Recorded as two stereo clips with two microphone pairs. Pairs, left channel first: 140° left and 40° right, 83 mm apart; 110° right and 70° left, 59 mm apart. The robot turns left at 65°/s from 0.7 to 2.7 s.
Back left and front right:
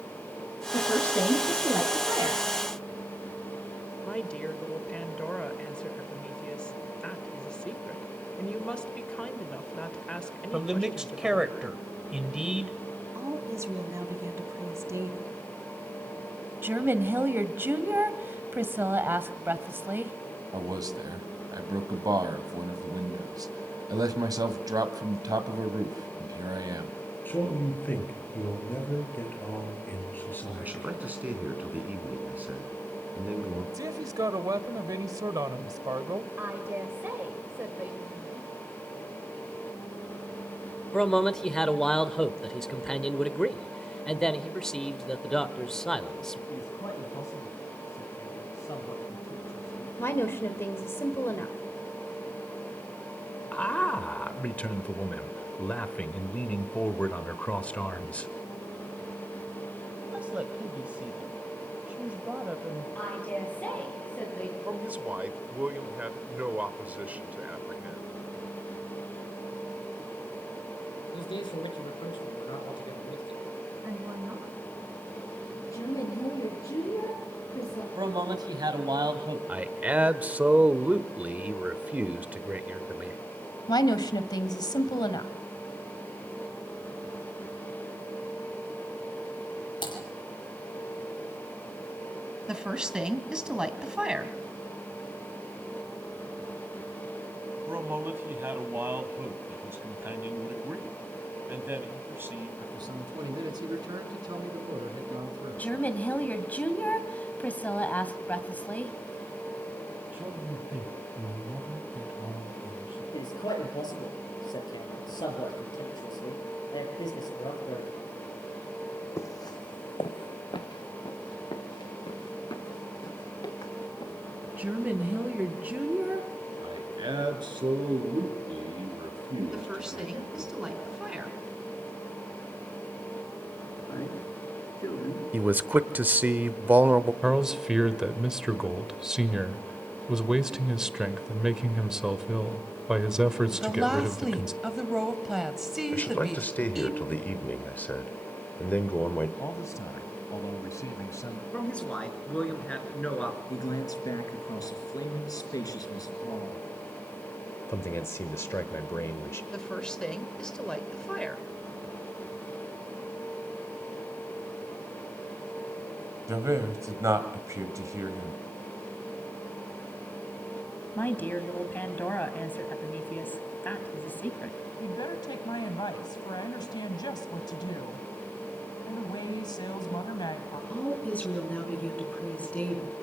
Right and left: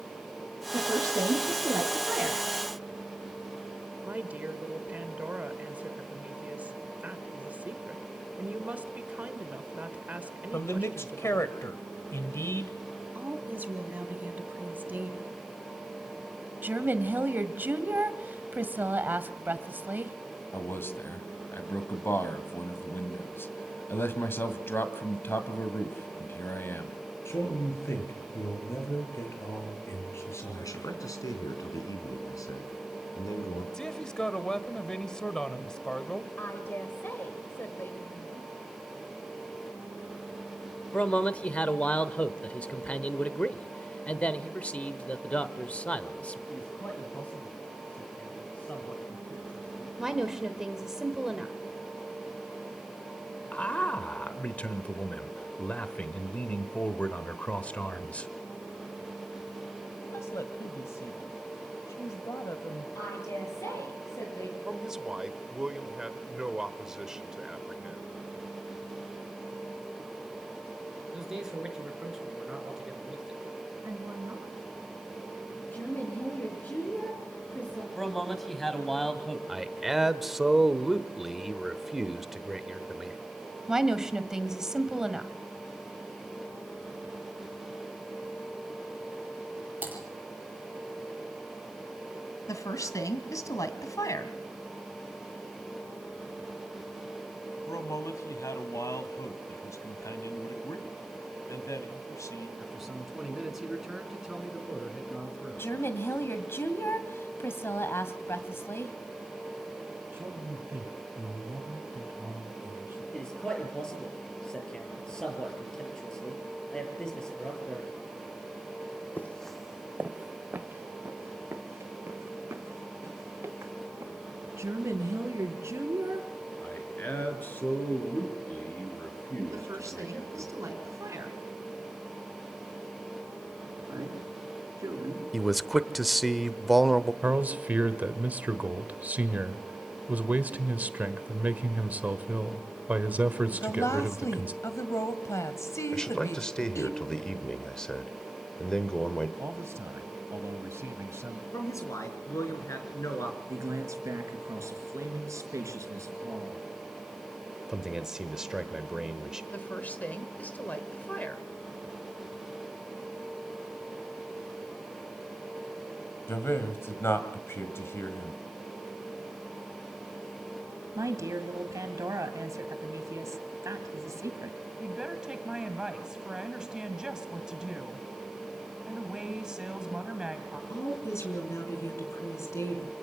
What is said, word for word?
The first thing is to light the fire. My dear little Pandora, answered her Prometheus, that is a secret, and you must be kind enough not to ask any From the mixed character, indeed. All Israel now began to praise David. German Hilliard Junior? Priscilla asked breathlessly. I was there. I broke a bar of one of the windows. I let myself drop from the top of a roof, and here I am. So you think you will never get on in society? I should like to stay here till the evening, I said, and then go. See if he's got a weapon of any sort on him, Spargo. I dare say, said Lady. For a moment he had a wild hope that his companion would agree, and then he perceived that the doctor's silence is quite impossible. Somewhat. My notion of things is simple enough. Ah, returned the woman, laughing and leaning forward on her crossed arms. Let's let Peggy see them. She's brought up in... I dare say, said Lady. From his wife, William had no opposition to apprehend. Those days from which you reproach me were not altogether wasted. And why not? German Hilliard Junior? For a moment he had a wild hope. I absolutely refuse to grant your demand. My notion of things is simple enough. The first thing is to light the fire. For a moment he had a wild hope that his companion would agree, and then he perceived after some twenty minutes he returned to tell me the photo had gone through. German Hilliard Junior? Priscilla asked breathlessly. So you think you will never get on in? It is quite impossible, said Cameron, somewhat contemptuously. I have business at Rockford. German Hilliard Junior? I absolutely refuse. The first thing is to light the fire. He was quick to see vulnerable. Charles feared that Mister Gold, Senior, was wasting his strength and making himself ill by his efforts the to get rid of the... Cons- of the row of plants. I should like to stay here till the evening, I said, and then go on my... All this time, although receiving some... From his wife, William had no op. He glanced back across the flaming spaciousness of hall. Something had seemed to strike my brain, which... The first thing is to light the fire. Javert did not appear to hear him. My dear little Pandora, answered Epimetheus, that is a secret. You'd better take my advice, for I understand just what to do. And away sails Mother Magpie. All Israel now began to praise David.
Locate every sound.
0.7 s a woman speaking: 90° left, 5.5 m; by 2.4 s 20° right, 5.5 m
4.0 s a woman speaking: 80° left, 1.4 m
10.5 s a man speaking: 115° right, 1.9 m
13.2 s a woman speaking: 15° left, 2.5 m
16.6 s a woman speaking: 20° left, 1.7 m
20.5 s a man speaking: 65° right, 1.8 m
27.2 s a man speaking: 150° right, 6 m
30.6 s a man speaking: 105° right, 4 m
33.7 s a man speaking: 35° right, 1.2 m
36.4 s a woman speaking: 85° right, 1.7 m
40.9 s a man speaking: 145° right, 1.0 m
46.5 s a man speaking: 175° right, 2.5 m
50.0 s a woman speaking: 145° left, 1.5 m
53.5 s a man speaking: 160° right, 1.1 m
60.0 s a woman speaking: 105° right, 1.5 m
63.0 s a woman speaking: 145° right, 8.5 m
64.7 s a man speaking: 5° left, 1.1 m
71.1 s a man speaking: 150° left, 4.5 m
73.8 s a woman speaking: 15° left, 4 m
75.7 s a woman speaking: 170° right, 7 m
78.0 s a man speaking: 25° right, 3 m
79.5 s a man speaking: 10° right, 1.1 m
83.7 s a woman speaking: 150° left, 1.6 m
89.8 s typing on a keyboard: 130° left, 7 m
92.5 s a woman speaking: 115° right, 2 m
97.7 s a man speaking: 100° right, 2 m
102.6 s a man speaking: 15° right, 4.5 m
105.6 s a woman speaking: 150° right, 2.5 m
110.1 s a man speaking: 25° left, 3 m
113.1 s a man speaking: 170° left, 6.5 m
119.2 s footsteps: 165° right, 0.6 m; by 124.1 s 115° left, 5.5 m
124.6 s a woman speaking: 30° left, 3 m
126.6 s a man speaking: 50° right, 6 m
129.5 s a woman speaking: 40° left, 4 m
133.9 s a man speaking: 100° left, 4.5 m
135.3 s a man speaking: 20° right, 0.9 m
137.2 s a man speaking: 40° left, 1.4 m
143.5 s a woman speaking: 120° right, 2 m
145.9 s a man speaking: 175° right, 1.3 m
149.4 s a man speaking: 100° left, 1.8 m
151.5 s a man speaking: 140° right, 4 m
153.5 s a man speaking: 105° left, 4 m
157.7 s a man speaking: 145° left, 1.0 m
159.5 s a woman speaking: 145° right, 1.6 m
166.3 s a man speaking: 75° right, 2 m
170.9 s a woman speaking: 80° left, 2.5 m
174.8 s a woman speaking: 145° left, 1.9 m
180.7 s a woman speaking: 145° right, 5 m